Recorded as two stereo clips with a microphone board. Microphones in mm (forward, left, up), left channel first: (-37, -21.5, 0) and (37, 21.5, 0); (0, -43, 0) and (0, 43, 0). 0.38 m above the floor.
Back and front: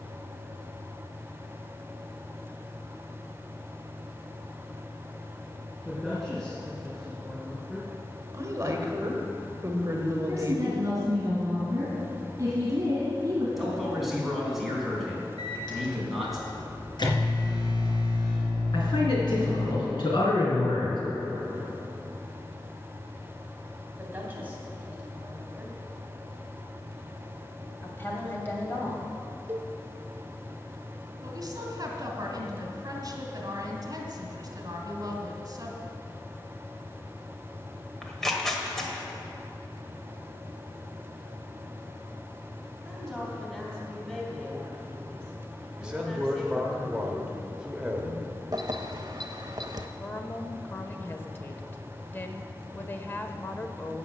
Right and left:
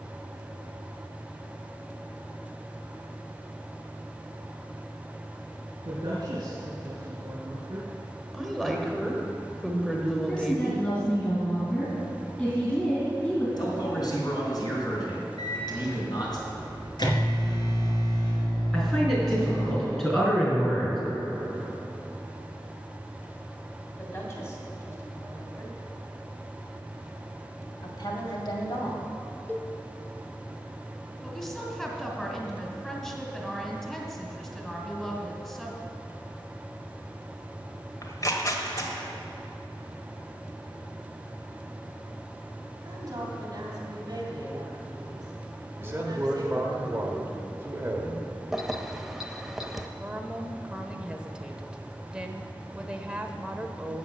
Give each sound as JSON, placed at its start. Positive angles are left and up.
{"t": 5.8, "sound": "a woman speaking", "azimuth_deg": 125, "distance_m": 4.0}
{"t": 8.3, "sound": "a woman speaking", "azimuth_deg": -5, "distance_m": 1.9}
{"t": 10.3, "sound": "a woman speaking", "azimuth_deg": -15, "distance_m": 3.0}
{"t": 13.6, "sound": "a man speaking", "azimuth_deg": -55, "distance_m": 4.0}
{"t": 15.4, "sound": "a microwave", "azimuth_deg": -120, "distance_m": 3.5}
{"t": 18.7, "sound": "a man speaking", "azimuth_deg": -175, "distance_m": 5.0}
{"t": 24.0, "sound": "a woman speaking", "azimuth_deg": -35, "distance_m": 3.0}
{"t": 27.8, "sound": "a woman speaking", "azimuth_deg": -90, "distance_m": 2.5}
{"t": 29.5, "sound": "a cowbell", "azimuth_deg": -30, "distance_m": 0.7}
{"t": 31.2, "sound": "a woman speaking", "azimuth_deg": -5, "distance_m": 2.5}
{"t": 38.0, "sound": "tearing paper", "azimuth_deg": -65, "distance_m": 1.5}
{"t": 42.9, "sound": "a woman speaking", "azimuth_deg": 130, "distance_m": 3.5}
{"t": 45.8, "sound": "a man speaking", "azimuth_deg": 95, "distance_m": 1.5}
{"t": 48.5, "sound": "keys jangling", "azimuth_deg": 5, "distance_m": 0.9}
{"t": 50.0, "sound": "a woman speaking", "azimuth_deg": 160, "distance_m": 1.0}